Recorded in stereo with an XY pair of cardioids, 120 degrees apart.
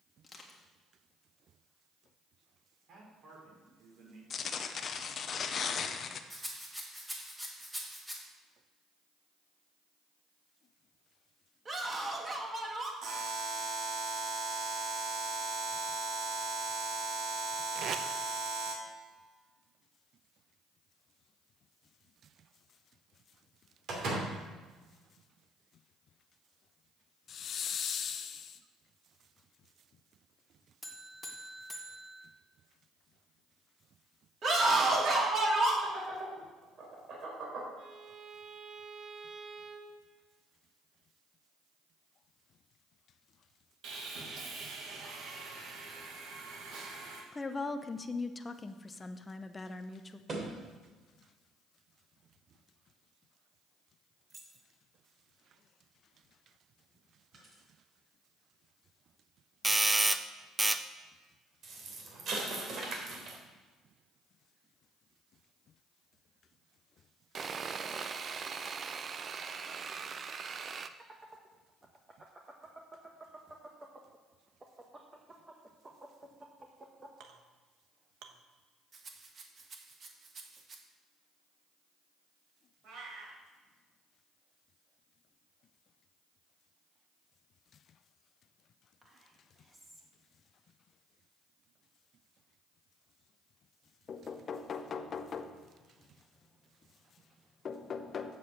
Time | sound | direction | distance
0.2 | crushing | 25° left | 1.7 m
2.9 | a man speaking | 55° right | 5 m
4.3 | tearing paper | 45° left | 0.7 m
6.3 | a rattle | 10° right | 2 m
11.7 | a scream | 30° right | 2.5 m
13.0 | a buzzer | 60° right | 2 m
17.8 | tape being pulled | 60° right | 0.7 m
23.9 | a door slam | 55° right | 2.5 m
27.3 | a hiss | 50° left | 0.6 m
30.8 | a buzzer | 5° left | 1.2 m
34.4 | a scream | 50° right | 3.5 m
35.8 | laughter | 45° right | 4.5 m
37.8 | a violin | 65° right | 4 m
43.8 | sawing | 60° right | 1.9 m
47.3 | a woman speaking | 20° left | 0.7 m
50.3 | a thud | 35° right | 2.5 m
54.3 | keys jangling | 30° right | 1.9 m
57.3 | a dropped coin | 50° right | 4.5 m
59.6 | a doorbell | 10° right | 0.5 m
61.6 | an explosion | 55° right | 2.5 m
67.3 | sawing | 35° right | 0.5 m
71.0 | laughter | 20° right | 1.2 m
77.2 | a clink | 65° right | 1.1 m
78.9 | a rattle | 40° right | 1.4 m
82.8 | a cat meowing | 65° right | 3 m
89.0 | whispering | 25° right | 2.5 m
94.1 | knocking | 40° left | 0.7 m